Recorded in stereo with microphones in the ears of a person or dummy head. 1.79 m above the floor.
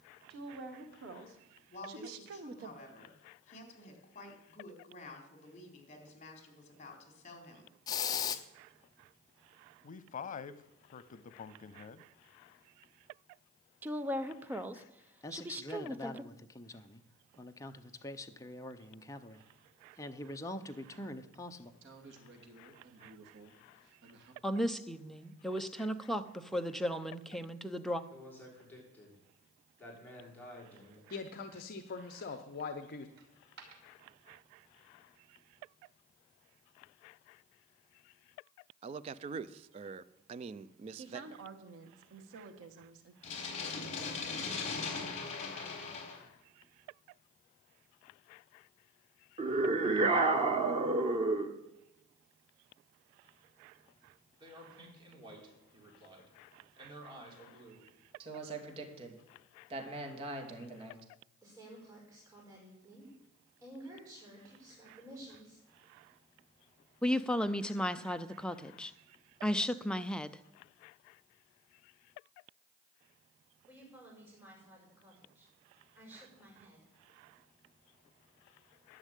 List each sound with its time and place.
0.3 s a woman speaking: 55° right (ahead or behind), 2.0 m
1.7 s a woman speaking: 45° left (ahead or behind), 3.5 m
7.9 s a hiss: 25° left (ahead or behind), 0.8 m
9.8 s a man speaking: 40° left (ahead or behind), 0.6 m
13.8 s a woman speaking: 10° right (ahead or behind), 0.7 m
15.2 s a man speaking: 20° left (ahead or behind), 0.9 m
21.8 s a man speaking: 70° right (ahead or behind), 2.5 m
24.4 s a woman speaking: 5° left (ahead or behind), 0.9 m
28.1 s a man speaking: 10° left (ahead or behind), 6.5 m
31.1 s a man speaking: 55° left (ahead or behind), 0.9 m
33.2 s a dropped coin: 60° right (ahead or behind), 2.5 m
38.8 s a man speaking: 35° right (ahead or behind), 0.6 m
41.0 s a woman speaking: 80° right, 1.6 m
43.2 s dishes clattering: 40° left (ahead or behind), 4 m
49.4 s a scream: 35° right (ahead or behind), 0.7 m
54.4 s a man speaking: 25° right (ahead or behind), 4.5 m
58.2 s a man speaking: 30° right (ahead or behind), 3 m
61.4 s a woman speaking: 15° right (ahead or behind), 5.5 m
67.0 s a woman speaking: 10° left (ahead or behind), 0.5 m
73.7 s a woman speaking: 10° right (ahead or behind), 6 m